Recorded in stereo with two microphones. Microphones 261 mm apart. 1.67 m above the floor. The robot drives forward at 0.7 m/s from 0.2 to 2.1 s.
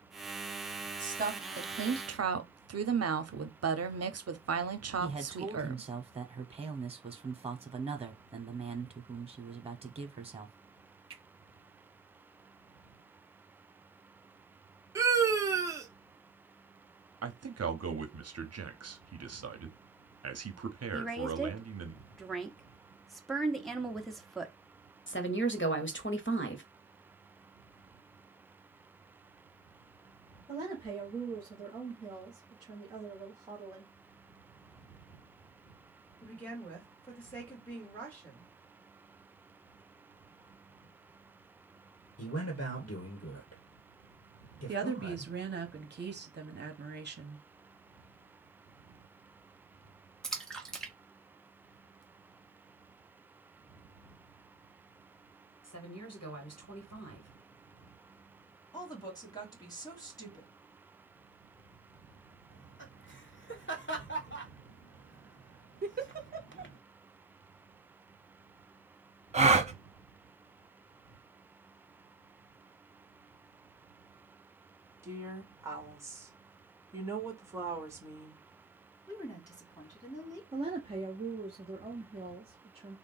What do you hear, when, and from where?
1.0 s a woman speaking: 30° right (ahead or behind), 1.1 m; by 5.9 s 70° right (ahead or behind), 0.6 m
5.0 s a man speaking: 20° right (ahead or behind), 0.6 m
11.1 s a finger snap: 20° right (ahead or behind), 2 m
14.9 s a scream: 10° right (ahead or behind), 0.6 m
17.2 s a man speaking: 70° right (ahead or behind), 0.7 m
20.9 s a woman speaking: centre (ahead or behind), 0.9 m
25.1 s a woman speaking: 50° left (ahead or behind), 0.8 m
30.5 s a woman speaking: 15° right (ahead or behind), 1.7 m
36.2 s a woman speaking: 5° left (ahead or behind), 3 m
42.2 s a man speaking: 60° left (ahead or behind), 1.1 m
44.7 s a woman speaking: 40° right (ahead or behind), 1.1 m
50.2 s a splash: centre (ahead or behind), 0.8 m
55.6 s a woman speaking: 75° left (ahead or behind), 1.1 m
58.7 s a woman speaking: 15° left (ahead or behind), 2.0 m
62.5 s laughter: 45° left (ahead or behind), 1.2 m
65.8 s a giggle: 35° right (ahead or behind), 0.5 m
69.3 s a gasp: 25° right (ahead or behind), 0.5 m
75.0 s a woman speaking: 10° right (ahead or behind), 1.4 m
79.1 s a woman speaking: 15° left (ahead or behind), 2 m
80.5 s a woman speaking: 20° right (ahead or behind), 0.8 m